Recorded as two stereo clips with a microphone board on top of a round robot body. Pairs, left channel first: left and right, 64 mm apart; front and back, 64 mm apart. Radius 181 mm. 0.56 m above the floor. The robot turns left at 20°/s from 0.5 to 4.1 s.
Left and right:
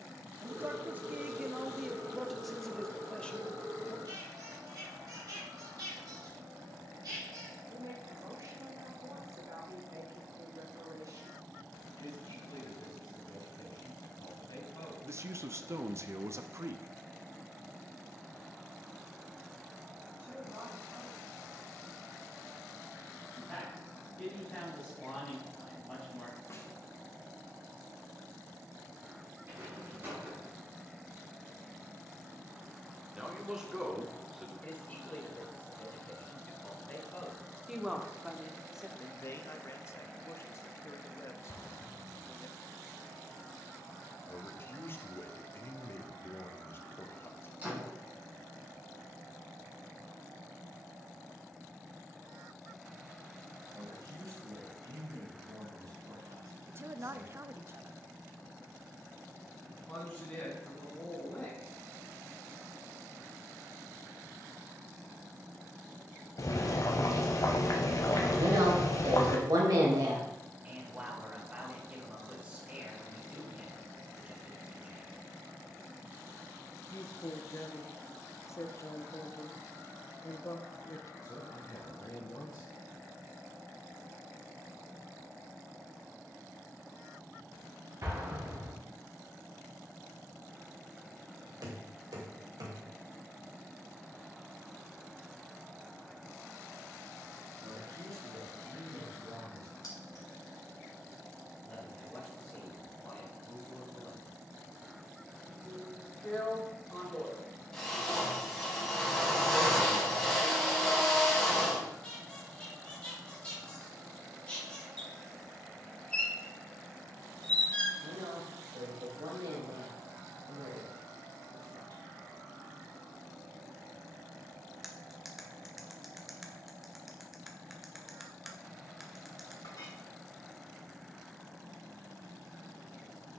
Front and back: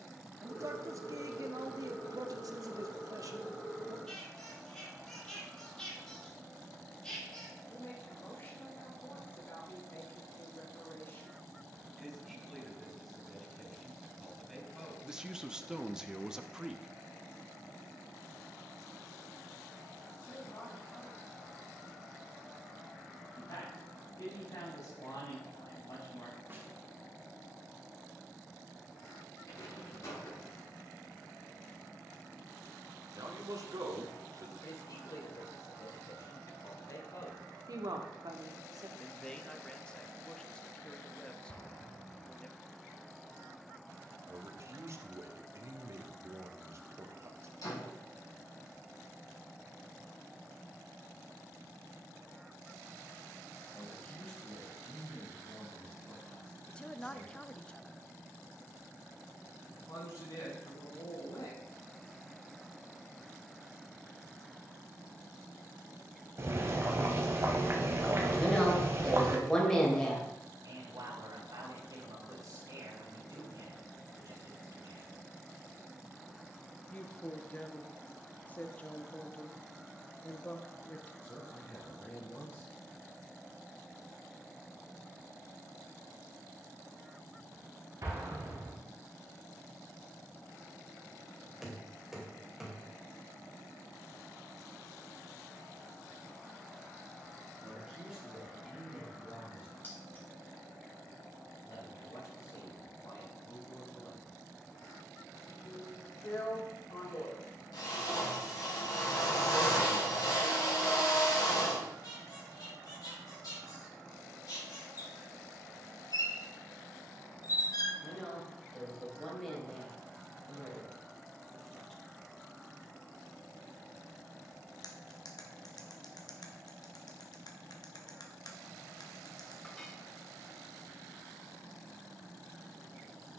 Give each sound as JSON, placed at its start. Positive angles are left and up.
{"t": 0.4, "sound": "a man speaking", "azimuth_deg": -145, "distance_m": 1.5}
{"t": 4.1, "sound": "a squeak", "azimuth_deg": -75, "distance_m": 6.0}
{"t": 7.7, "sound": "a woman speaking", "azimuth_deg": -55, "distance_m": 2.5}
{"t": 12.0, "sound": "a man speaking", "azimuth_deg": 90, "distance_m": 4.0}
{"t": 15.0, "sound": "a man speaking", "azimuth_deg": -105, "distance_m": 0.9}
{"t": 20.1, "sound": "a woman speaking", "azimuth_deg": -30, "distance_m": 4.5}
{"t": 23.4, "sound": "a man speaking", "azimuth_deg": 10, "distance_m": 5.5}
{"t": 26.5, "sound": "a snare drum", "azimuth_deg": 130, "distance_m": 2.5}
{"t": 29.5, "sound": "a rattle", "azimuth_deg": -35, "distance_m": 6.5}
{"t": 33.1, "sound": "a man speaking", "azimuth_deg": -170, "distance_m": 2.5}
{"t": 34.6, "sound": "a man speaking", "azimuth_deg": 25, "distance_m": 3.0}
{"t": 37.7, "sound": "a woman speaking", "azimuth_deg": -175, "distance_m": 1.8}
{"t": 39.0, "sound": "a man speaking", "azimuth_deg": 70, "distance_m": 1.4}
{"t": 41.5, "sound": "an explosion", "azimuth_deg": 50, "distance_m": 2.5}
{"t": 44.3, "sound": "a man speaking", "azimuth_deg": 140, "distance_m": 1.4}
{"t": 47.6, "sound": "a door slam", "azimuth_deg": -25, "distance_m": 6.0}
{"t": 53.7, "sound": "a man speaking", "azimuth_deg": -85, "distance_m": 6.0}
{"t": 56.7, "sound": "a woman speaking", "azimuth_deg": -70, "distance_m": 1.0}
{"t": 59.7, "sound": "a man speaking", "azimuth_deg": 15, "distance_m": 4.5}
{"t": 66.4, "sound": "boiling", "azimuth_deg": 130, "distance_m": 0.8}
{"t": 68.4, "sound": "a woman speaking", "azimuth_deg": -80, "distance_m": 4.0}
{"t": 70.6, "sound": "a man speaking", "azimuth_deg": -155, "distance_m": 5.0}
{"t": 76.9, "sound": "a woman speaking", "azimuth_deg": 60, "distance_m": 1.3}
{"t": 81.2, "sound": "a man speaking", "azimuth_deg": 60, "distance_m": 3.0}
{"t": 88.0, "sound": "an explosion", "azimuth_deg": -135, "distance_m": 4.0}
{"t": 91.6, "sound": "knocking", "azimuth_deg": -95, "distance_m": 3.0}
{"t": 97.6, "sound": "a man speaking", "azimuth_deg": -95, "distance_m": 5.0}
{"t": 99.8, "sound": "keys jangling", "azimuth_deg": 60, "distance_m": 3.0}
{"t": 101.6, "sound": "a man speaking", "azimuth_deg": 15, "distance_m": 4.5}
{"t": 105.6, "sound": "a drill", "azimuth_deg": 5, "distance_m": 5.0}
{"t": 112.0, "sound": "a squeak", "azimuth_deg": 15, "distance_m": 5.5}
{"t": 115.0, "sound": "a squeak", "azimuth_deg": 15, "distance_m": 1.5}
{"t": 118.0, "sound": "a woman speaking", "azimuth_deg": -85, "distance_m": 4.0}
{"t": 124.8, "sound": "cutlery clinking", "azimuth_deg": -5, "distance_m": 1.6}
{"t": 129.6, "sound": "a clink", "azimuth_deg": 70, "distance_m": 5.0}